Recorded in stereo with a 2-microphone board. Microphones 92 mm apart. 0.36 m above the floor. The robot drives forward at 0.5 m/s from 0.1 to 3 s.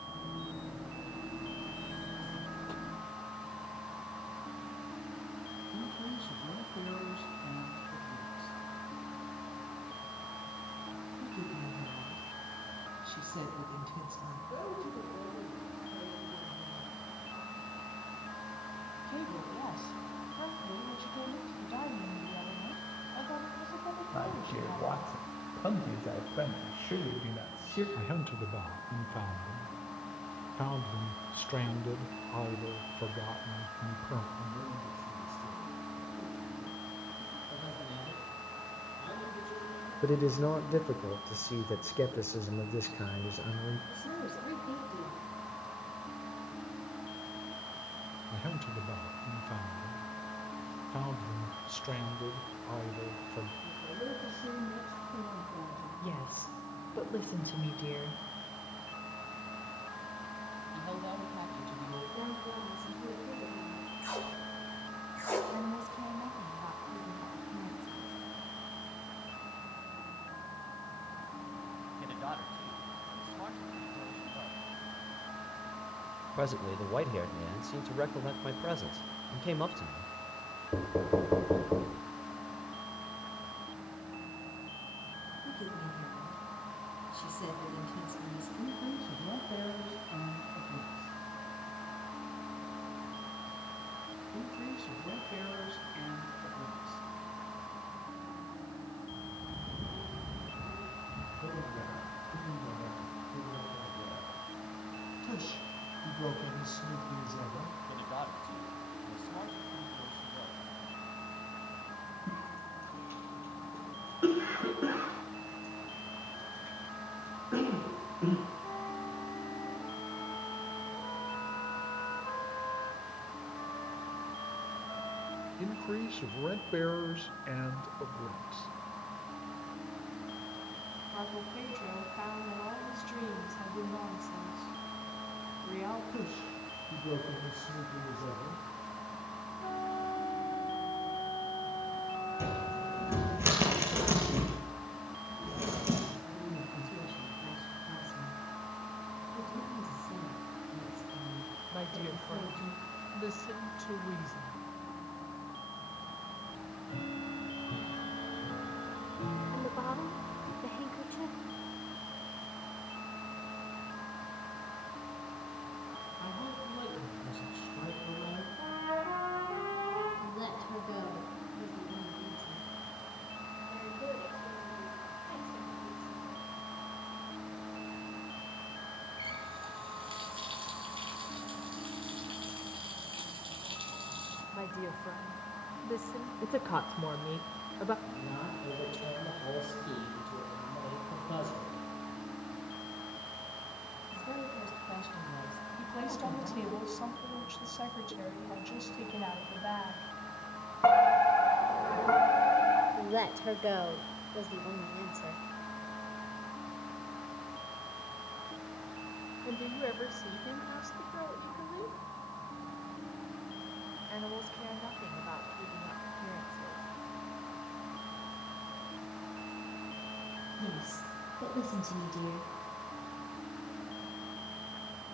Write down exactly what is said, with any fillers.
Increase your blood flows and it works. You're keeping your head on, she said with intense mind. Go to the village and pray for your mother. Gabriel, yes. Actually, when she came into the dining room the other night, I thought it was a funny clothes she had on. 汤姐在饭店吃了一顿西。I hunted about and found them. Found them stranded, idle, forgotten, and permanently. But it is not difficult to see that skepticism of this kind is unreasonable. No, it's a very big deal. I hunted about and found them. Found them stranded, idle, forgotten. Okay, we're at the scene next to Queen Fountain. Yes, but listen to me, dear. He held out a package of the old brown glass and put a finger on it. Animals care nothing about physical appearances. He had a daughter, too. It's hard to think where she was. Presently, the white-haired man seemed to recollect my presence and came up to me. Forgive me, Harold, she said with intense earnestness. Increase your blood flows and it works. Increase your blood bearers and it works. Tush, he broke in as smoothly as ever. He had a daughter, too. It was smart to think where she was. Increase of rent bearers and of rents. Uncle Pedro found that all his dreams had been nonsense. Real Tush, he broke in as smoothly as ever. Suddenly, intuition flashed across me. He told me to say it, he explained. My dear friend, listen to reason. And the bottle? The handkerchief? I hope lightning doesn't strike her right. Let her go, was the only answer. Very good, Excellency. Excellency, sir. My dear friend, listen. It's a Cottesmore meat. About Do not overturn the whole scheme to accommodate the buzzard. His very first question was, he placed on the table something which the secretary had just taken out of the bag. Let her go, was the only answer. And do you ever see him? Asked the girl eagerly. Animals care nothing about keeping up appearances. Yes, but listen to me, dear.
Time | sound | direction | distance
5.7 | a man speaking | 75° left (ahead or behind) | 2.5 m
11.2 | a woman speaking | 65° right (ahead or behind) | 4 m
14.5 | a woman speaking | 60° left (ahead or behind) | 7 m
19.1 | a woman speaking | 60° left (ahead or behind) | 2.5 m
24.1 | a man speaking | 30° left (ahead or behind) | 2 m
27.9 | a man speaking | 20° left (ahead or behind) | 1.3 m
34.4 | a man speaking | 30° right (ahead or behind) | 3.5 m
37.5 | a man speaking | 75° left (ahead or behind) | 6 m
40.0 | a man speaking | 25° left (ahead or behind) | 0.9 m
43.9 | a woman speaking | 65° left (ahead or behind) | 6.5 m
48.3 | a man speaking | 5° left (ahead or behind) | 1.6 m
53.6 | a woman speaking | 40° right (ahead or behind) | 5 m
56.0 | a woman speaking | 20° left (ahead or behind) | 1.6 m
60.7 | a woman speaking | 65° right (ahead or behind) | 2.5 m
62.1 | a woman speaking | 75° right (ahead or behind) | 6 m
64.0 | tape being pulled | 25° left (ahead or behind) | 5 m
65.5 | a woman speaking | 45° right (ahead or behind) | 3.5 m
72.0 | a man speaking | 15° right (ahead or behind) | 1.8 m
76.4 | a man speaking | centre (ahead or behind) | 1.1 m
80.7 | knocking | 5° right (ahead or behind) | 0.8 m
85.5 | a woman speaking | 70° left (ahead or behind) | 4.5 m
88.6 | a man speaking | 45° left (ahead or behind) | 2 m
94.3 | a man speaking | 5° right (ahead or behind) | 4 m
99.1 | a bird | 45° right (ahead or behind) | 8.5 m
101.4 | a man speaking | 65° left (ahead or behind) | 8 m
105.2 | a man speaking | 55° left (ahead or behind) | 3 m
107.9 | a man speaking | 65° left (ahead or behind) | 2.0 m
112.3 | a cough | 25° right (ahead or behind) | 5 m
118.6 | a flute | 45° left (ahead or behind) | 2.5 m
125.6 | a man speaking | 10° left (ahead or behind) | 1.1 m
131.1 | a woman speaking | centre (ahead or behind) | 4 m
136.1 | a man speaking | 80° left | 4.5 m
139.6 | a flute | 55° left (ahead or behind) | 0.7 m
142.4 | a cupboard door | 30° right (ahead or behind) | 7.5 m
146.1 | a woman speaking | 10° right (ahead or behind) | 6 m
151.7 | a woman speaking | 5° right (ahead or behind) | 1.2 m
156.5 | ticking | 75° left (ahead or behind) | 3.5 m
159.5 | a woman speaking | 20° left (ahead or behind) | 0.9 m
166.2 | a man speaking | 70° left (ahead or behind) | 4 m
168.6 | a trumpet | 60° right (ahead or behind) | 9 m
170.2 | a woman speaking | 55° left (ahead or behind) | 4 m
173.7 | a woman speaking | 20° left (ahead or behind) | 8.5 m
179.2 | a running tap | 70° right (ahead or behind) | 2.5 m
184.5 | a woman speaking | 25° left (ahead or behind) | 0.9 m
186.4 | a woman speaking | 20° left (ahead or behind) | 0.9 m
188.1 | a man speaking | 65° left (ahead or behind) | 10 m
194.1 | a woman speaking | 60° left (ahead or behind) | 3 m
195.8 | a woman speaking | 5° left (ahead or behind) | 3 m
200.8 | a fire alarm | 30° left (ahead or behind) | 7 m
203.0 | a woman speaking | 30° right (ahead or behind) | 1.1 m
209.4 | a woman speaking | 40° left (ahead or behind) | 1.3 m
214.1 | a woman speaking | 15° left (ahead or behind) | 1.5 m
220.6 | a woman speaking | 45° left (ahead or behind) | 8 m